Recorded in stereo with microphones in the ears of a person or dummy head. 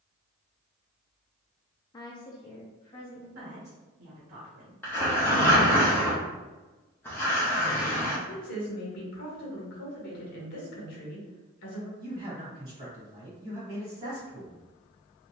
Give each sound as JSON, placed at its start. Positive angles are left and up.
{"t": 1.9, "sound": "a woman speaking", "side_deg": 25, "distance_m": 0.6}
{"t": 3.4, "sound": "a woman speaking", "side_deg": -60, "distance_m": 1.0}
{"t": 4.8, "sound": "tearing paper", "side_deg": 15, "distance_m": 0.9}
{"t": 8.3, "sound": "a woman speaking", "side_deg": 65, "distance_m": 1.5}
{"t": 12.0, "sound": "a man speaking", "side_deg": -25, "distance_m": 1.9}